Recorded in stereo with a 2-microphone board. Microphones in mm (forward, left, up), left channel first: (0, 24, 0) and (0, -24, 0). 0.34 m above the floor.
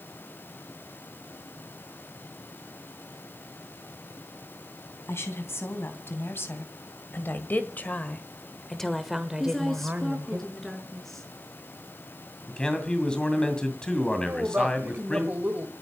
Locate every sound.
5.1 s a woman speaking: 60° left (ahead or behind), 3.5 m; by 10.4 s 40° right (ahead or behind), 1.8 m
9.4 s a woman speaking: 5° left (ahead or behind), 5 m
12.5 s a man speaking: 15° left (ahead or behind), 2 m
14.3 s a woman speaking: 40° right (ahead or behind), 1.8 m